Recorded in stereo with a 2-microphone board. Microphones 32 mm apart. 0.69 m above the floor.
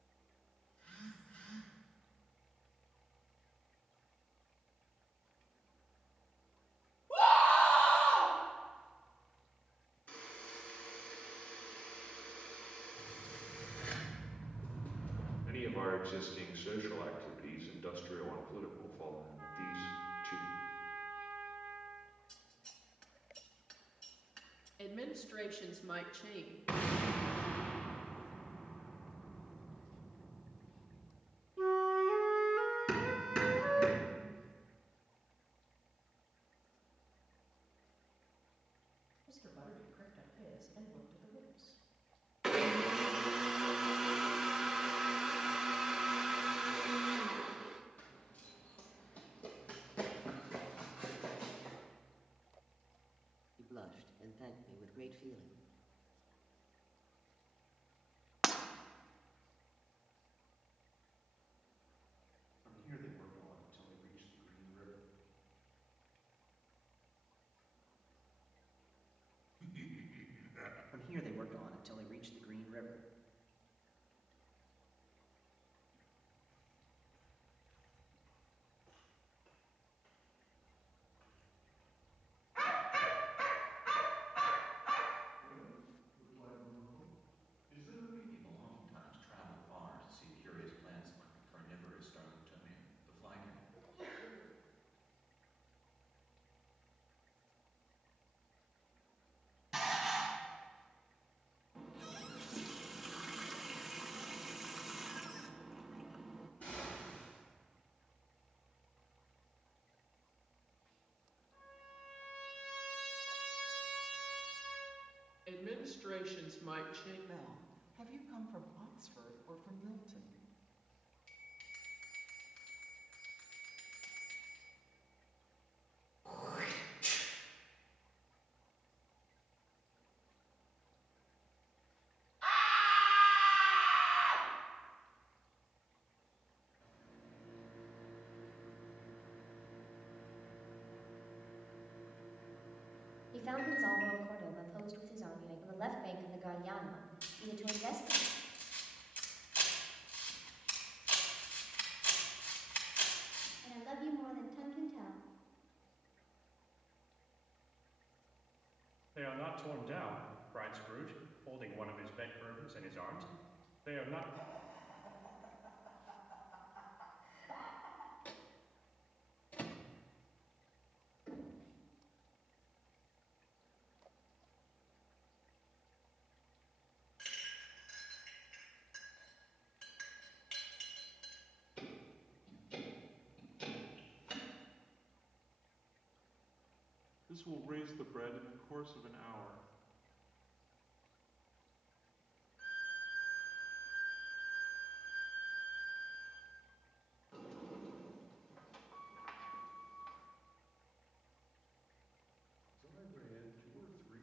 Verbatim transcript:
Many of our existing social activities, industrial and political, fall in these two. Administrations might change. Mister Butterby pricked up his and looked at the whips. He blushed and thanked me with great feeling. From here they worked on until they reached the Green River. From here they worked on until they reached the Green River. People oftentimes travel far to see curious plants like the carnivorous Darlingtonia, the flycatcher. Administrations might change. Now, have you come from Oxford or from Milton? He found Gonzalo of Cordova posed with his army on the left bank of the Galiano, either to investigate. And I love you more than tongue can tell. They are not torn down, cried Scrooge, holding one of his bed curtains in his arms. They are not... This will raise the bread in the course of an hour. So I ran two or three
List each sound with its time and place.
0.7 s a phone buzzing: 50° left (ahead or behind), 1.7 m
7.1 s a scream: 70° left (ahead or behind), 2 m
10.1 s a buzzer: 55° left (ahead or behind), 2 m
12.9 s a rattle: 60° left (ahead or behind), 2.5 m
15.5 s a man speaking: 65° left (ahead or behind), 2 m
19.4 s a trumpet: 70° right (ahead or behind), 0.6 m
22.3 s scissors: 25° left (ahead or behind), 1.1 m
24.8 s a woman speaking: 20° left (ahead or behind), 0.7 m
26.7 s an explosion: 70° left (ahead or behind), 2.5 m
31.6 s a flute: 20° right (ahead or behind), 0.8 m
32.9 s hammering: 25° left (ahead or behind), 3 m
39.3 s a woman speaking: 10° right (ahead or behind), 4.5 m
42.4 s a blender: 15° right (ahead or behind), 0.8 m
48.0 s running footsteps: 60° left (ahead or behind), 1.3 m; by 51.8 s 35° left (ahead or behind), 3 m
53.6 s a man speaking: 20° right (ahead or behind), 0.8 m
58.4 s breaking glass: centre (ahead or behind), 0.5 m
62.6 s a man speaking: 65° left (ahead or behind), 4 m
69.6 s laughter: 10° right (ahead or behind), 1.2 m
70.9 s a man speaking: centre (ahead or behind), 1.2 m
75.9 s footsteps: 35° left (ahead or behind), 4.5 m; by 82.5 s 60° left (ahead or behind), 6.5 m
82.5 s a dog barking: 25° left (ahead or behind), 1.7 m
85.4 s a man speaking: 70° left (ahead or behind), 4 m
88.3 s a man speaking: 30° left (ahead or behind), 4 m
93.7 s a sneeze: 5° left (ahead or behind), 3.5 m
99.7 s dishes clattering: 5° right (ahead or behind), 3.5 m
101.8 s a running tap: 5° right (ahead or behind), 0.6 m
106.6 s an explosion: 55° left (ahead or behind), 4 m
111.5 s a trumpet: 45° left (ahead or behind), 4.5 m
115.5 s a woman speaking: 10° right (ahead or behind), 1.8 m
117.3 s a woman speaking: 35° right (ahead or behind), 1.1 m
121.3 s a bell: 35° left (ahead or behind), 1.8 m
126.2 s throat clearing: 60° left (ahead or behind), 2 m
132.4 s a scream: 30° left (ahead or behind), 4.5 m
136.8 s a microwave: 75° left (ahead or behind), 2.5 m
143.3 s a woman speaking: 20° right (ahead or behind), 1.5 m
147.2 s a camera shutter: 85° left, 1.4 m
153.6 s a woman speaking: 15° right (ahead or behind), 3 m
159.2 s a man speaking: centre (ahead or behind), 2.5 m
164.3 s laughter: 75° left (ahead or behind), 4 m
168.2 s a microwave: 60° left (ahead or behind), 0.6 m
171.3 s knocking: 40° left (ahead or behind), 1.6 m
177.2 s a clink: 15° left (ahead or behind), 2 m
181.8 s ticking: 35° left (ahead or behind), 2.5 m
187.3 s a man speaking: 35° right (ahead or behind), 0.6 m
192.6 s a violin: 45° left (ahead or behind), 1.4 m
197.3 s a sliding door: 15° left (ahead or behind), 0.9 m
202.7 s a man speaking: 70° left (ahead or behind), 2 m